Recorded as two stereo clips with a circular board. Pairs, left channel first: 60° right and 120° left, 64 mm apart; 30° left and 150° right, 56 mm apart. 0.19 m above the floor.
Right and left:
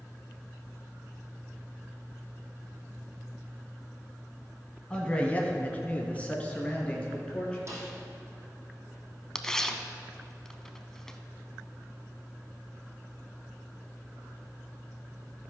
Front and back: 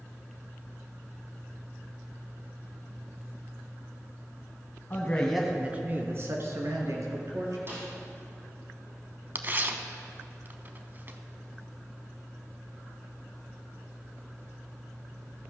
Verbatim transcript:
Andrei Yefimych knew that such surroundings were torture.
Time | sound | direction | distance
4.9 | a man speaking | straight ahead | 1.2 m
7.7 | a snare drum | 160° left | 2.5 m
9.3 | tearing paper | 135° right | 0.7 m